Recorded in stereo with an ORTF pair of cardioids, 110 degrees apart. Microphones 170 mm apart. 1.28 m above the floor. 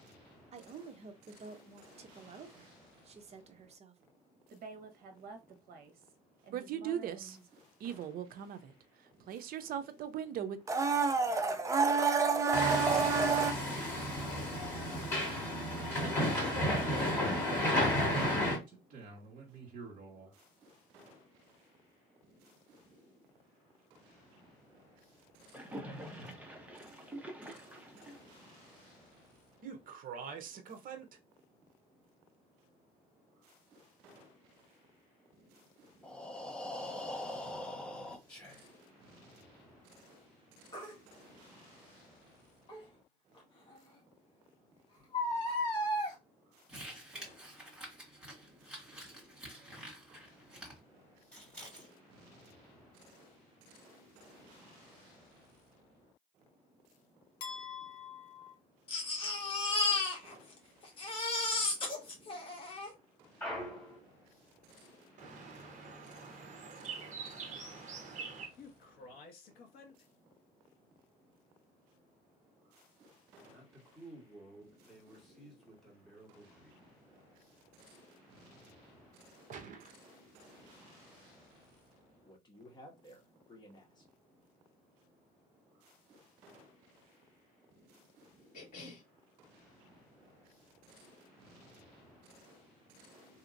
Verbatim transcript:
I only hope the boat won't tip over, she said to herself. The bailiff had left the place. For if you do this, evil will come of it. Place yourself at the window with... Sit down and let me hear it all. You cry, sycophant? Sycophant? At the cruel rogue, they were seized with unbearable grief. What do you have there? Brian asked.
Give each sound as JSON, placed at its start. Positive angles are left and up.
{"t": 0.5, "sound": "a woman speaking", "azimuth_deg": -40, "distance_m": 0.8}
{"t": 4.5, "sound": "a woman speaking", "azimuth_deg": -60, "distance_m": 1.1}
{"t": 6.5, "sound": "a woman speaking", "azimuth_deg": -60, "distance_m": 0.6}
{"t": 10.7, "sound": "a blender", "azimuth_deg": -20, "distance_m": 0.5}
{"t": 12.5, "sound": "hammering", "azimuth_deg": 10, "distance_m": 3.0}
{"t": 18.7, "sound": "a man speaking", "azimuth_deg": -60, "distance_m": 1.5}
{"t": 25.5, "sound": "a splash", "azimuth_deg": -10, "distance_m": 0.9}
{"t": 29.6, "sound": "a man speaking", "azimuth_deg": -55, "distance_m": 0.8}
{"t": 36.0, "sound": "breathing", "azimuth_deg": 5, "distance_m": 0.8}
{"t": 38.3, "sound": "whispering", "azimuth_deg": 15, "distance_m": 2.0}
{"t": 40.7, "sound": "a baby crying", "azimuth_deg": 30, "distance_m": 1.6}
{"t": 46.7, "sound": "crumpling", "azimuth_deg": -5, "distance_m": 2.5}
{"t": 51.3, "sound": "scissors", "azimuth_deg": 5, "distance_m": 3.0}
{"t": 57.4, "sound": "a clink", "azimuth_deg": 65, "distance_m": 1.5}
{"t": 58.9, "sound": "a baby crying", "azimuth_deg": 35, "distance_m": 1.5}
{"t": 63.4, "sound": "a clunk", "azimuth_deg": 5, "distance_m": 3.0}
{"t": 65.2, "sound": "a bird", "azimuth_deg": -45, "distance_m": 0.9}
{"t": 68.6, "sound": "a man speaking", "azimuth_deg": 65, "distance_m": 1.7}
{"t": 73.5, "sound": "a man speaking", "azimuth_deg": 0, "distance_m": 2.0}
{"t": 79.5, "sound": "a gunshot", "azimuth_deg": -55, "distance_m": 0.8}
{"t": 82.2, "sound": "a man speaking", "azimuth_deg": 25, "distance_m": 1.8}
{"t": 88.5, "sound": "a cough", "azimuth_deg": 45, "distance_m": 2.0}